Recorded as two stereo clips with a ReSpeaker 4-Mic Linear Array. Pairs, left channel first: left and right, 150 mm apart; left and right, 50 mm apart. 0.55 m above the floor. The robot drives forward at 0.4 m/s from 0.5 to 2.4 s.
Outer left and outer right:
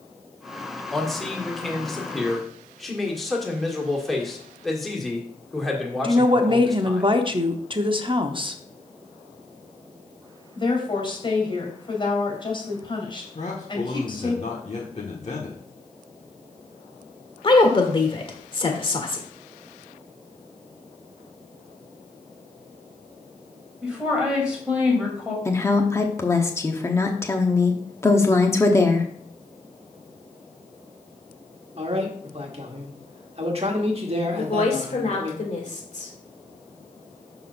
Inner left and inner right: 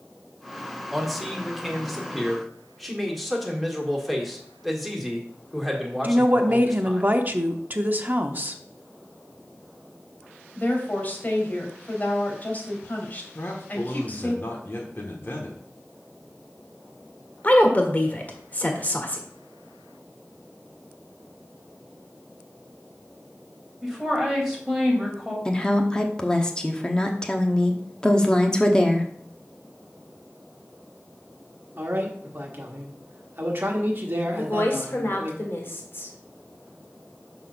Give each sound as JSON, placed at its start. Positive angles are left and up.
{"t": 0.9, "sound": "a man speaking", "side_deg": 0, "distance_m": 1.2}
{"t": 6.0, "sound": "a woman speaking", "side_deg": -35, "distance_m": 0.7}
{"t": 10.6, "sound": "a woman speaking", "side_deg": 30, "distance_m": 3.0}
{"t": 13.3, "sound": "a man speaking", "side_deg": 50, "distance_m": 1.1}
{"t": 17.4, "sound": "a woman speaking", "side_deg": 35, "distance_m": 1.5}
{"t": 23.8, "sound": "a woman speaking", "side_deg": -5, "distance_m": 3.0}
{"t": 25.4, "sound": "a woman speaking", "side_deg": 20, "distance_m": 0.9}
{"t": 31.8, "sound": "a man speaking", "side_deg": -45, "distance_m": 1.3}
{"t": 34.3, "sound": "a woman speaking", "side_deg": 55, "distance_m": 1.9}